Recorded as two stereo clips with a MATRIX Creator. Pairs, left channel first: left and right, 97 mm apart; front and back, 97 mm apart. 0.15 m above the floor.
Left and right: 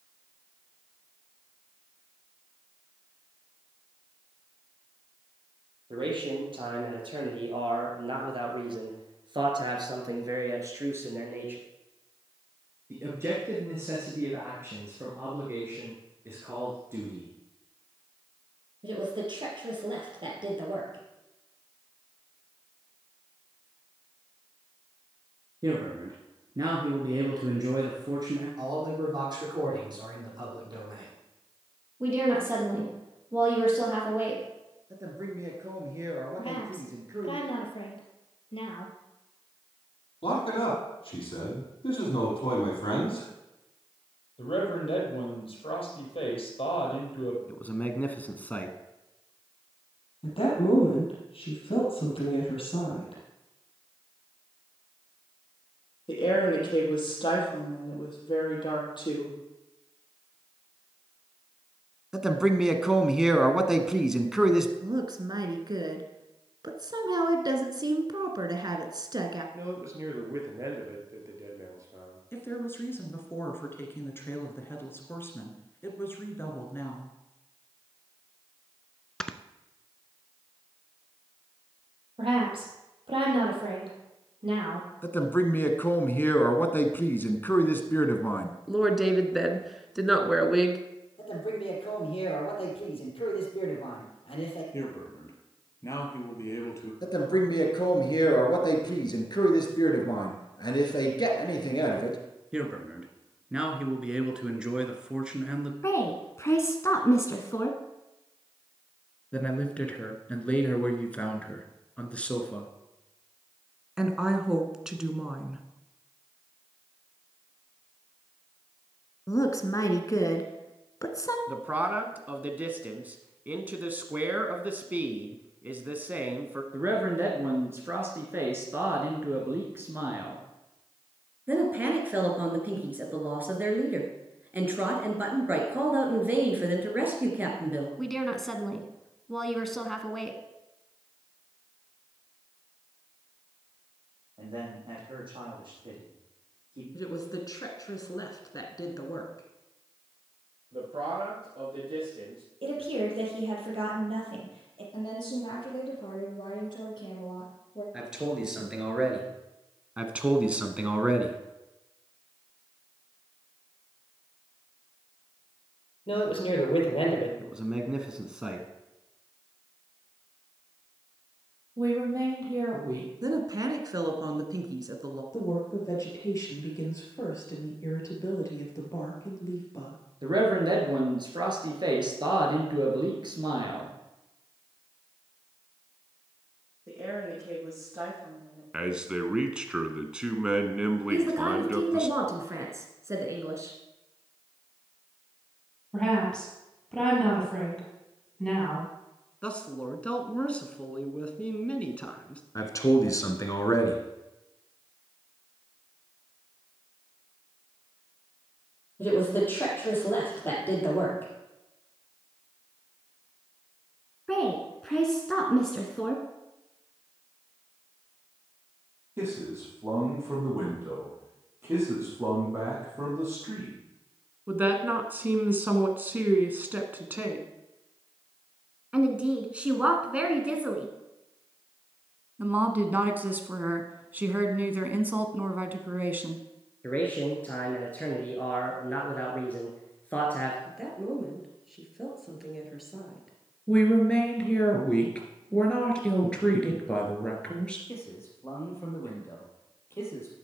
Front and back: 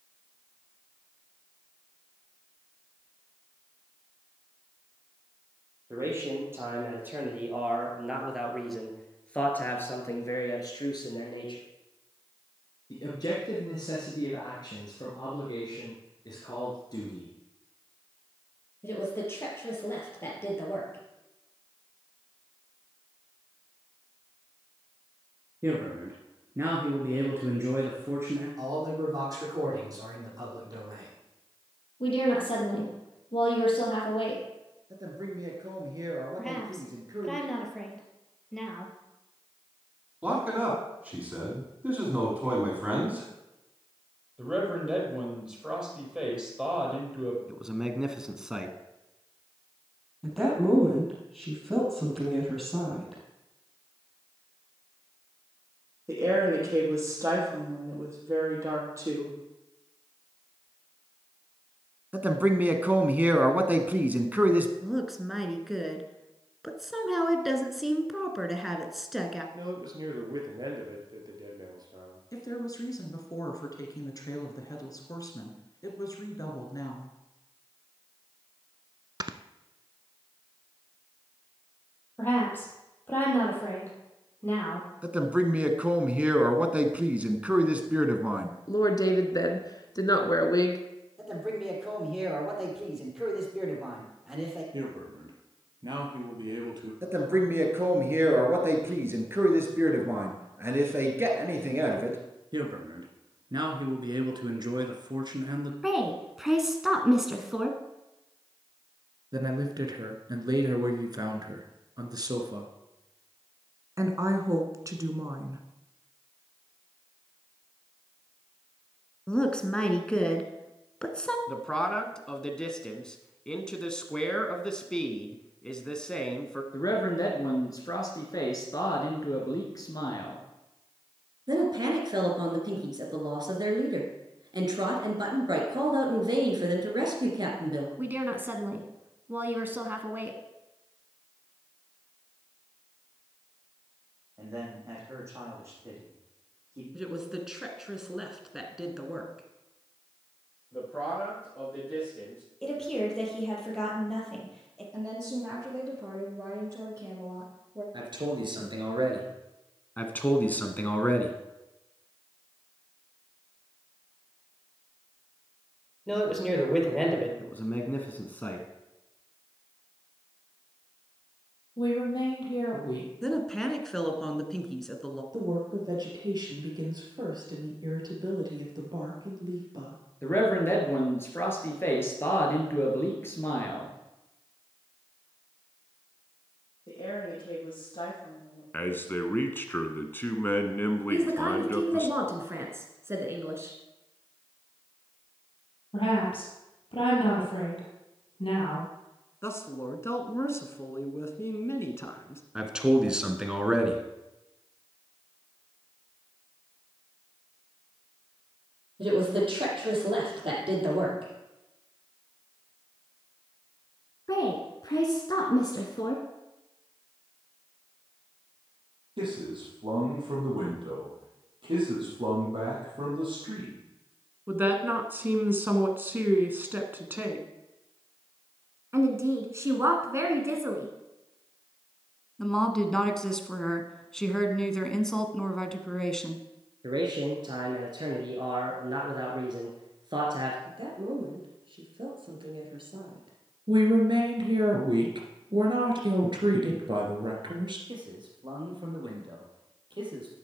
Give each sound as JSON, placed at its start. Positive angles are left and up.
{"t": 5.9, "sound": "a man speaking", "azimuth_deg": -120, "distance_m": 4.0}
{"t": 12.9, "sound": "a man speaking", "azimuth_deg": -30, "distance_m": 2.5}
{"t": 18.8, "sound": "a woman speaking", "azimuth_deg": -60, "distance_m": 4.0}
{"t": 25.6, "sound": "a man speaking", "azimuth_deg": -120, "distance_m": 1.9}
{"t": 28.6, "sound": "a man speaking", "azimuth_deg": -130, "distance_m": 6.0}
{"t": 32.0, "sound": "a woman speaking", "azimuth_deg": -20, "distance_m": 4.5}
{"t": 34.9, "sound": "a man speaking", "azimuth_deg": -140, "distance_m": 2.0}
{"t": 36.4, "sound": "a woman speaking", "azimuth_deg": 85, "distance_m": 2.5}
{"t": 40.2, "sound": "a man speaking", "azimuth_deg": 105, "distance_m": 5.5}
{"t": 44.4, "sound": "a man speaking", "azimuth_deg": 100, "distance_m": 4.5}
{"t": 47.5, "sound": "a man speaking", "azimuth_deg": 110, "distance_m": 1.0}
{"t": 50.2, "sound": "a woman speaking", "azimuth_deg": 90, "distance_m": 4.0}
{"t": 56.1, "sound": "a woman speaking", "azimuth_deg": 125, "distance_m": 4.5}
{"t": 62.1, "sound": "a man speaking", "azimuth_deg": -165, "distance_m": 1.0}
{"t": 64.8, "sound": "a woman speaking", "azimuth_deg": -90, "distance_m": 1.4}
{"t": 69.5, "sound": "a man speaking", "azimuth_deg": -140, "distance_m": 2.5}
{"t": 72.3, "sound": "a woman speaking", "azimuth_deg": 35, "distance_m": 2.0}
{"t": 79.2, "sound": "snoring", "azimuth_deg": 170, "distance_m": 0.6}
{"t": 82.2, "sound": "a woman speaking", "azimuth_deg": -70, "distance_m": 4.5}
{"t": 85.0, "sound": "a man speaking", "azimuth_deg": 125, "distance_m": 1.1}
{"t": 88.7, "sound": "a woman speaking", "azimuth_deg": 0, "distance_m": 1.4}
{"t": 91.2, "sound": "a man speaking", "azimuth_deg": 95, "distance_m": 4.0}
{"t": 94.7, "sound": "a man speaking", "azimuth_deg": 145, "distance_m": 2.5}
{"t": 97.0, "sound": "a man speaking", "azimuth_deg": 120, "distance_m": 2.5}
{"t": 102.5, "sound": "a man speaking", "azimuth_deg": -170, "distance_m": 1.6}
{"t": 105.8, "sound": "a woman speaking", "azimuth_deg": 100, "distance_m": 1.2}
{"t": 109.3, "sound": "a man speaking", "azimuth_deg": 160, "distance_m": 1.5}
{"t": 114.0, "sound": "a woman speaking", "azimuth_deg": -170, "distance_m": 1.3}
{"t": 119.3, "sound": "a woman speaking", "azimuth_deg": 75, "distance_m": 1.3}
{"t": 121.5, "sound": "a man speaking", "azimuth_deg": -65, "distance_m": 1.0}
{"t": 126.7, "sound": "a man speaking", "azimuth_deg": -35, "distance_m": 1.9}
{"t": 131.5, "sound": "a woman speaking", "azimuth_deg": -155, "distance_m": 2.5}
{"t": 138.0, "sound": "a woman speaking", "azimuth_deg": 175, "distance_m": 1.2}
{"t": 144.4, "sound": "a man speaking", "azimuth_deg": -120, "distance_m": 5.5}
{"t": 146.9, "sound": "a woman speaking", "azimuth_deg": 100, "distance_m": 2.0}
{"t": 150.7, "sound": "a man speaking", "azimuth_deg": -70, "distance_m": 7.0}
{"t": 152.6, "sound": "a woman speaking", "azimuth_deg": -85, "distance_m": 4.5}
{"t": 154.9, "sound": "a woman speaking", "azimuth_deg": 125, "distance_m": 3.5}
{"t": 157.9, "sound": "a man speaking", "azimuth_deg": -170, "distance_m": 3.0}
{"t": 160.0, "sound": "a man speaking", "azimuth_deg": -35, "distance_m": 1.2}
{"t": 166.1, "sound": "a man speaking", "azimuth_deg": 90, "distance_m": 3.5}
{"t": 167.4, "sound": "a man speaking", "azimuth_deg": -25, "distance_m": 1.1}
{"t": 171.8, "sound": "a woman speaking", "azimuth_deg": -40, "distance_m": 4.0}
{"t": 173.2, "sound": "a woman speaking", "azimuth_deg": -85, "distance_m": 1.5}
{"t": 175.3, "sound": "a woman speaking", "azimuth_deg": 140, "distance_m": 3.5}
{"t": 180.2, "sound": "a man speaking", "azimuth_deg": -60, "distance_m": 3.0}
{"t": 186.9, "sound": "a woman speaking", "azimuth_deg": -30, "distance_m": 6.0}
{"t": 188.7, "sound": "a man speaking", "azimuth_deg": -25, "distance_m": 1.1}
{"t": 191.1, "sound": "a woman speaking", "azimuth_deg": -130, "distance_m": 1.7}
{"t": 195.9, "sound": "a woman speaking", "azimuth_deg": 5, "distance_m": 4.0}
{"t": 199.4, "sound": "a man speaking", "azimuth_deg": 25, "distance_m": 1.3}
{"t": 202.6, "sound": "a man speaking", "azimuth_deg": 105, "distance_m": 1.5}
{"t": 209.0, "sound": "a woman speaking", "azimuth_deg": 160, "distance_m": 5.0}
{"t": 214.3, "sound": "a woman speaking", "azimuth_deg": 10, "distance_m": 1.5}
{"t": 219.2, "sound": "a man speaking", "azimuth_deg": -155, "distance_m": 5.0}
{"t": 224.5, "sound": "a woman speaking", "azimuth_deg": -135, "distance_m": 1.4}
{"t": 228.9, "sound": "a woman speaking", "azimuth_deg": -155, "distance_m": 1.6}
{"t": 232.4, "sound": "a woman speaking", "azimuth_deg": -70, "distance_m": 1.1}
{"t": 236.8, "sound": "a man speaking", "azimuth_deg": 160, "distance_m": 1.8}
{"t": 240.7, "sound": "a woman speaking", "azimuth_deg": -175, "distance_m": 3.5}
{"t": 243.7, "sound": "a woman speaking", "azimuth_deg": 170, "distance_m": 2.0}
{"t": 247.9, "sound": "a man speaking", "azimuth_deg": 150, "distance_m": 3.5}